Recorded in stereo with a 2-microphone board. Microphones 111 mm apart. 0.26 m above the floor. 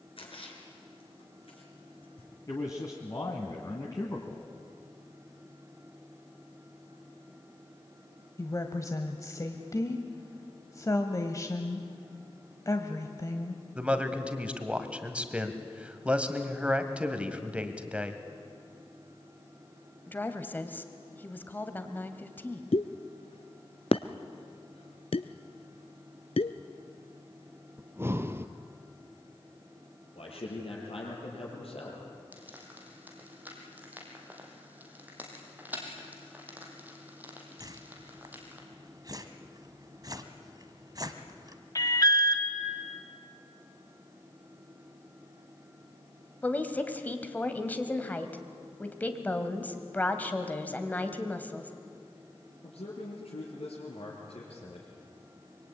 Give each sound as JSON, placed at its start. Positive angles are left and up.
{"t": 0.2, "sound": "a splash", "side_deg": 65, "distance_m": 4.5}
{"t": 2.5, "sound": "a man speaking", "side_deg": 35, "distance_m": 2.0}
{"t": 8.4, "sound": "a woman speaking", "side_deg": 30, "distance_m": 1.3}
{"t": 13.8, "sound": "a man speaking", "side_deg": -10, "distance_m": 1.7}
{"t": 20.1, "sound": "a woman speaking", "side_deg": 20, "distance_m": 1.6}
{"t": 22.7, "sound": "a pop", "side_deg": 80, "distance_m": 0.8}
{"t": 27.8, "sound": "breathing", "side_deg": -25, "distance_m": 0.9}
{"t": 30.1, "sound": "a man speaking", "side_deg": 70, "distance_m": 6.5}
{"t": 32.3, "sound": "frying", "side_deg": -15, "distance_m": 4.0}
{"t": 37.6, "sound": "a whoosh", "side_deg": -40, "distance_m": 1.4}
{"t": 41.8, "sound": "an alarm", "side_deg": 35, "distance_m": 1.6}
{"t": 46.4, "sound": "a woman speaking", "side_deg": 15, "distance_m": 1.7}
{"t": 52.6, "sound": "a man speaking", "side_deg": 75, "distance_m": 4.5}